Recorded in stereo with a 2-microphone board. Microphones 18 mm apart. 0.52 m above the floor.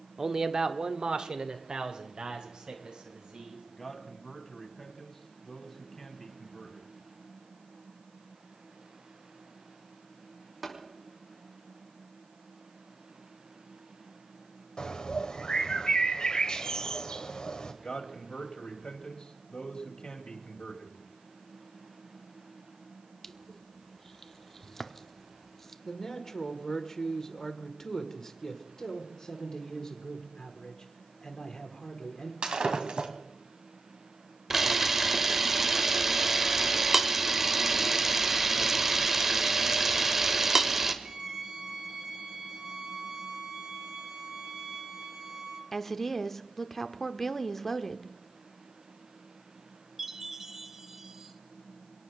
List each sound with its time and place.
0.2 s a man speaking: 20° right (ahead or behind), 1.1 m; by 3.6 s 60° right (ahead or behind), 3.5 m
3.8 s a man speaking: 15° left (ahead or behind), 3 m
10.6 s tapping: centre (ahead or behind), 5 m
14.8 s a bird: 55° left (ahead or behind), 2 m
17.8 s a man speaking: 55° left (ahead or behind), 3.5 m
23.2 s crushing: 25° left (ahead or behind), 0.9 m
25.9 s a man speaking: 35° left (ahead or behind), 1.9 m
28.8 s a man speaking: 45° left (ahead or behind), 1.8 m
32.4 s breaking glass: 75° right (ahead or behind), 2 m
34.5 s a camera shutter: 20° right (ahead or behind), 1.4 m
41.0 s a violin: 45° right (ahead or behind), 2.0 m
45.7 s a woman speaking: 15° left (ahead or behind), 1.0 m
50.0 s a chime: 20° right (ahead or behind), 2 m